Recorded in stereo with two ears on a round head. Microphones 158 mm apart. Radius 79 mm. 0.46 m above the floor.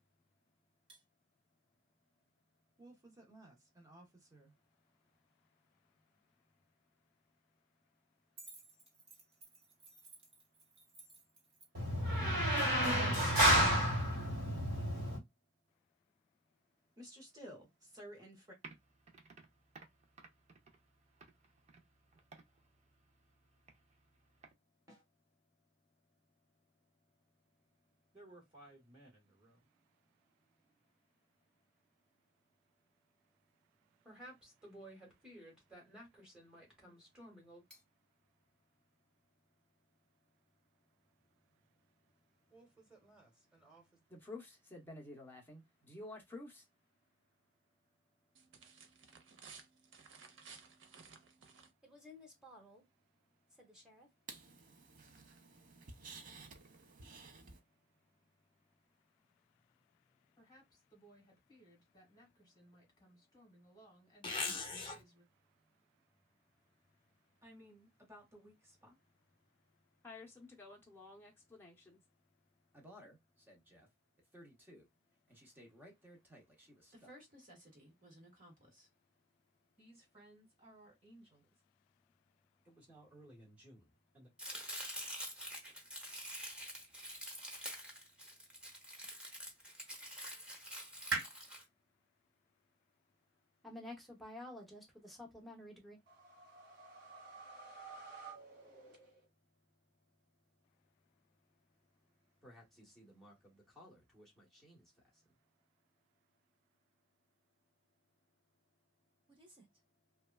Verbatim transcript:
Wolf was at last an officer. Mister Still, Sir and Friend. There were five men in the room. Perhaps the boy had feared that Nackerson might come storming over. Wolf was at last an officer. The proofs, said Benedetto, laughing. Do you want proofs? It was in this bottle, said the sheriff. Perhaps the boy had feared that Nackerson might come storming along and his re- I mean, about the weak spot. Tiresome to go into long explanations. I bought her, said Jeff, at thirty-two, and she stayed right there tight like she was stuck. The first necessity was an accomplice. These friends are our angels. It was now early in June, and the... I'm an exobiologist with a supplementary degree. Perhaps you see the mark of the collar to which my chain is fastened. What is it?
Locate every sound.
0.9 s cutlery clinking: 30° right (ahead or behind), 0.7 m
2.8 s a woman speaking: 20° right (ahead or behind), 0.9 m
8.4 s keys jangling: 30° right (ahead or behind), 1.0 m
11.8 s a door slam: 55° right (ahead or behind), 1.5 m
17.0 s a woman speaking: 20° right (ahead or behind), 1.3 m
18.6 s typing on a keyboard: 40° right (ahead or behind), 0.5 m
24.9 s a snare drum: 20° right (ahead or behind), 1.1 m
28.1 s a man speaking: 25° right (ahead or behind), 1.3 m
34.0 s a woman speaking: 5° right (ahead or behind), 1.3 m
37.7 s cutlery clinking: 5° left (ahead or behind), 0.8 m
42.5 s a woman speaking: 5° right (ahead or behind), 1.1 m
44.1 s a man speaking: 10° left (ahead or behind), 0.7 m
48.4 s tearing paper: 70° right (ahead or behind), 0.6 m
51.8 s a woman speaking: 5° right (ahead or behind), 1.0 m
54.3 s writing: 45° right (ahead or behind), 0.5 m
60.4 s a woman speaking: 20° left (ahead or behind), 1.4 m
64.2 s a zipper: 25° left (ahead or behind), 0.6 m
67.4 s a woman speaking: 15° right (ahead or behind), 1.3 m
70.0 s a woman speaking: 15° left (ahead or behind), 0.7 m
72.7 s a man speaking: 10° right (ahead or behind), 0.7 m
76.9 s a woman speaking: 45° right (ahead or behind), 1.3 m
79.8 s a woman speaking: 30° right (ahead or behind), 1.6 m
82.7 s a man speaking: 10° right (ahead or behind), 1.3 m
84.4 s chopping: 5° right (ahead or behind), 0.6 m
91.1 s hammering: 80° right, 1.4 m
93.6 s a woman speaking: centre (ahead or behind), 0.8 m
96.1 s a whoosh: 65° right (ahead or behind), 1.2 m
102.4 s a man speaking: centre (ahead or behind), 1.1 m
109.3 s a woman speaking: 30° right (ahead or behind), 0.9 m